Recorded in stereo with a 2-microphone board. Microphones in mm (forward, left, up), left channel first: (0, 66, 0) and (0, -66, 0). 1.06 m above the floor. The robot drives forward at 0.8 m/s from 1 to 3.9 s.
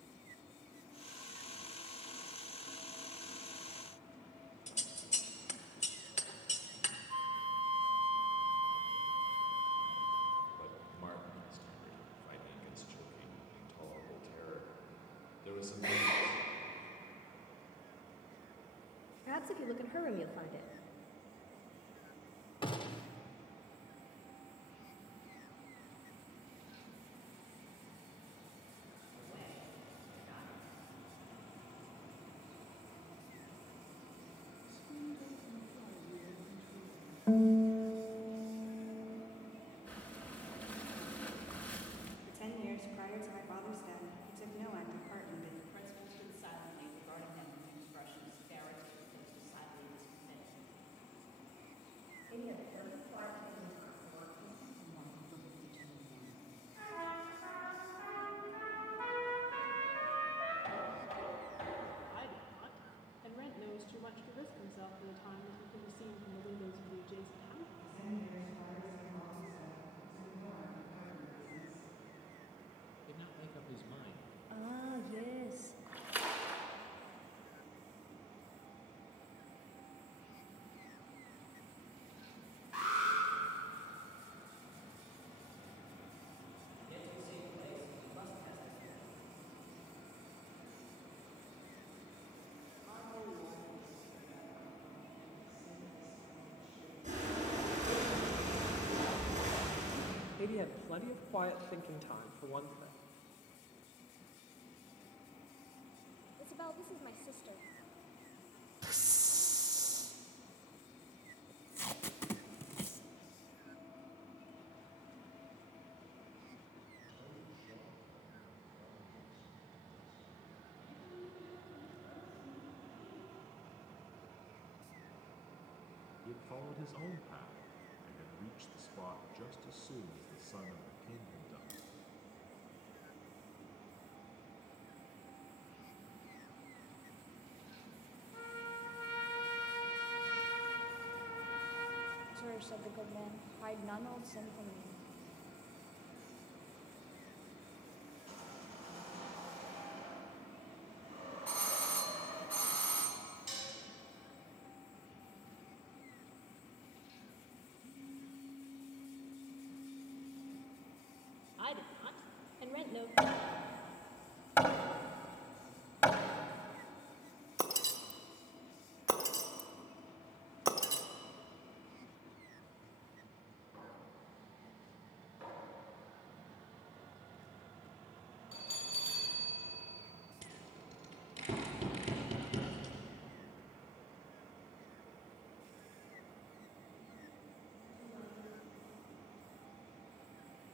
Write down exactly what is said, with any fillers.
Perhaps if you look in her room, you'll find it. For ten years prior to my father's death, he took no active part in it. The principal stood silently regarding them with expressions characteristic of decidedly discontent. He had every part of his work and wanted to look at each other again. I do not, and Rent knows too much to risk himself for the time that he can be seen from the windows of the adjacent house. Ten years prior to my father's death, he took no active part in it. Did not make up his mind. Ah, yes. Katie had plenty of quiet thinking time, for one thing. Isabel, this is my sister. He had followed his own path and had reached the spot just as soon as the son of the king had done. Sir, said the good man, hide none old sin from me. I did not, and Rent no.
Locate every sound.
4.7 s scissors: 60° left (ahead or behind), 0.9 m
7.1 s a flute: 45° right (ahead or behind), 0.5 m
10.6 s a man speaking: 85° left, 2.0 m
15.8 s a drill: 35° left (ahead or behind), 5.5 m
19.3 s a woman speaking: 80° left, 0.8 m
22.6 s a gunshot: 35° left (ahead or behind), 0.7 m
29.1 s a man speaking: 15° right (ahead or behind), 5.5 m
34.6 s a woman speaking: 45° left (ahead or behind), 1.9 m
37.3 s a guitar: 20° left (ahead or behind), 0.8 m
39.9 s breathing: 10° left (ahead or behind), 1.1 m
42.3 s a woman speaking: 65° left (ahead or behind), 3.5 m
45.6 s a woman speaking: 80° left, 3 m
52.3 s a woman speaking: 60° right (ahead or behind), 4.5 m
54.4 s a woman speaking: 40° left (ahead or behind), 3 m
56.8 s a trumpet: 15° left (ahead or behind), 5.5 m
60.6 s knocking: 65° left (ahead or behind), 5 m
62.1 s a woman speaking: 35° left (ahead or behind), 0.9 m
67.8 s a woman speaking: 45° left (ahead or behind), 6 m
73.1 s a man speaking: 40° left (ahead or behind), 1.2 m
74.5 s a woman speaking: 65° right (ahead or behind), 0.9 m
75.9 s a splash: 15° right (ahead or behind), 2 m
82.7 s an alarm: 5° right (ahead or behind), 6.5 m
86.8 s a man speaking: 15° right (ahead or behind), 7 m
92.8 s a woman speaking: 5° right (ahead or behind), 3 m
97.0 s breathing: 65° right (ahead or behind), 6 m
100.4 s a woman speaking: 60° left (ahead or behind), 0.7 m
106.4 s a woman speaking: 35° left (ahead or behind), 0.6 m
108.8 s a hiss: 30° right (ahead or behind), 0.9 m
111.5 s tape being pulled: 15° left (ahead or behind), 0.6 m
116.9 s a man speaking: 30° right (ahead or behind), 5 m
120.8 s a woman speaking: 55° left (ahead or behind), 4.5 m
126.2 s a man speaking: 5° left (ahead or behind), 0.8 m
131.7 s a crack: 85° left, 4 m
138.3 s a trumpet: 35° left (ahead or behind), 1.0 m
142.3 s a woman speaking: 5° right (ahead or behind), 0.9 m
148.3 s sawing: 50° right (ahead or behind), 4.5 m
151.5 s a doorbell: 10° left (ahead or behind), 1.2 m
153.5 s dishes clattering: 5° right (ahead or behind), 6 m
157.8 s a phone buzzing: 45° left (ahead or behind), 1.9 m
161.6 s a woman speaking: 45° right (ahead or behind), 0.9 m
163.2 s hammering: 15° left (ahead or behind), 1.3 m
167.6 s breaking glass: 25° right (ahead or behind), 0.8 m
173.7 s a clink: 10° right (ahead or behind), 6.5 m
178.5 s a bell: 45° left (ahead or behind), 5 m
180.4 s a rattle: 60° right (ahead or behind), 3 m
187.8 s a woman speaking: 35° left (ahead or behind), 4.5 m